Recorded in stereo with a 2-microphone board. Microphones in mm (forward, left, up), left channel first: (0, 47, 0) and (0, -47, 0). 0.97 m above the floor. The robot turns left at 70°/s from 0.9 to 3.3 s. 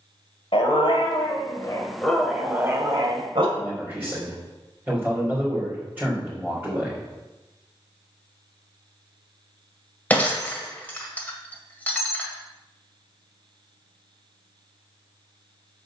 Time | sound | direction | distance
0.5 | a dog barking | 95° left | 1.7 m
3.6 | a man speaking | 15° right (ahead or behind) | 3.5 m
10.1 | breaking glass | 20° left (ahead or behind) | 1.8 m